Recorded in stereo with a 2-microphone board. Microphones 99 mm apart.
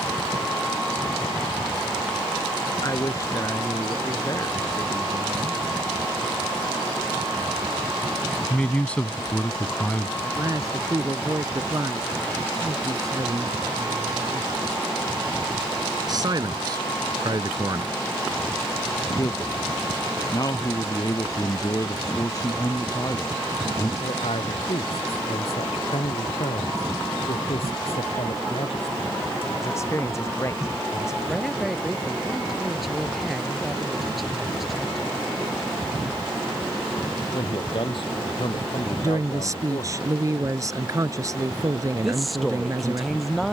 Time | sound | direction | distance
2.8 | a man speaking | 40° left (ahead or behind) | ?
8.5 | a man speaking | 10° left (ahead or behind) | ?
10.2 | a man speaking | 35° right (ahead or behind) | ?
16.1 | a man speaking | 45° right (ahead or behind) | ?
19.2 | a man speaking | 40° left (ahead or behind) | ?
24.0 | a man speaking | 80° left | ?
29.6 | a man speaking | 30° left (ahead or behind) | ?
31.3 | a man speaking | centre (ahead or behind) | ?
37.3 | a man speaking | 60° left (ahead or behind) | ?
39.0 | a woman speaking | 35° right (ahead or behind) | ?
42.0 | a man speaking | centre (ahead or behind) | ?